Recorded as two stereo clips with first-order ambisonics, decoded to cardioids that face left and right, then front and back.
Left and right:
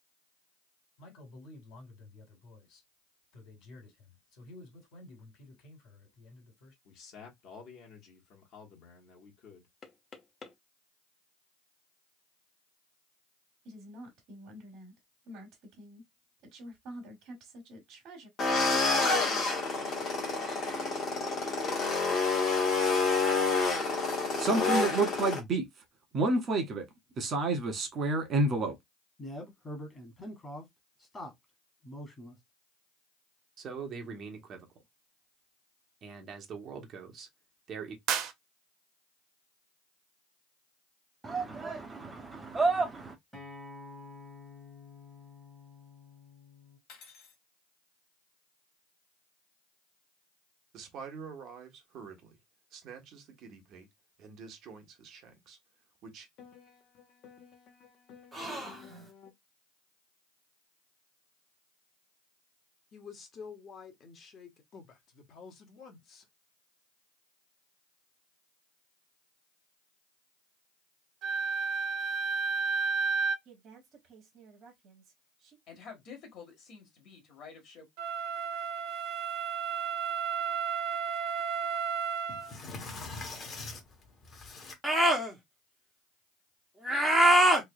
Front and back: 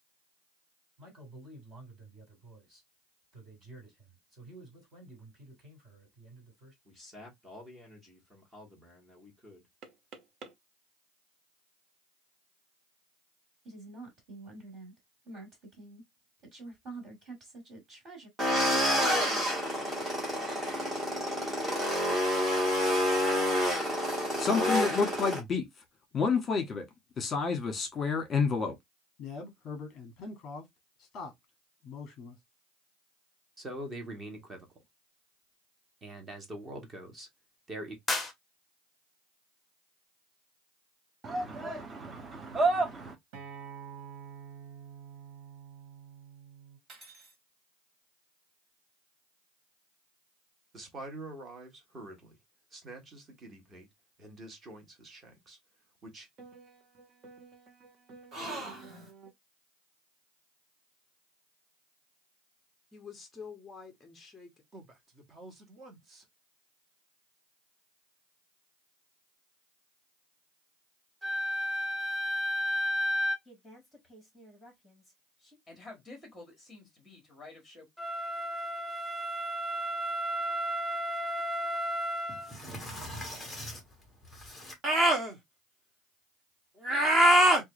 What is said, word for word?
Michael believed longer than the other boys, though they jeered at him, so he was with Wendy when Peter came for her at the end of the first... We sapped all the energy from Aldebaran that we could. It is not to be wondered at, remarked the king, that your father kept such a treasure... Something that looked like beef, one flake of it, the size of a square envelope. Neb, Herbert, and Pencroft stopped, motionless. So they remain equivocal. And as the world goes, they're... E oh! The spider arrives hurriedly, snatches the giddy pate, and disjoints his shanks, which... He was still white and shaken. Go back to the palace at once. He advanced a pace near the ruffians. She... And how difficult it seems to be to write of show... Ah! Ah!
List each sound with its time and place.
1.0 s a man speaking: 115° left, 2 m
6.8 s a man speaking: 105° left, 1.3 m
9.8 s knocking: 150° left, 0.7 m
13.7 s a woman speaking: 125° right, 1.7 m
18.4 s a drill: 115° left, 1.3 m
24.4 s a man speaking: 50° right, 1.0 m
29.2 s a man speaking: 30° left, 1.0 m
33.6 s a man speaking: 120° right, 0.9 m
38.1 s a clap: 80° right, 0.7 m
41.2 s a shout: 140° right, 0.6 m
43.3 s a guitar: straight behind, 1.4 m
46.9 s cutlery clinking: 120° left, 1.8 m
50.7 s a man speaking: 120° right, 1.1 m
56.4 s a piano: 130° left, 0.9 m
58.3 s a gasp: 165° right, 1.3 m
62.9 s a woman speaking: 70° left, 0.7 m
64.7 s a man speaking: 120° left, 0.9 m
71.2 s a flute: 110° right, 1.5 m
73.5 s a woman speaking: 80° right, 1.2 m
75.7 s a woman speaking: 75° left, 1.5 m
78.0 s a flute: 85° right, 0.7 m
82.3 s a sliding door: 85° left, 0.9 m
84.8 s a scream: straight behind, 1.0 m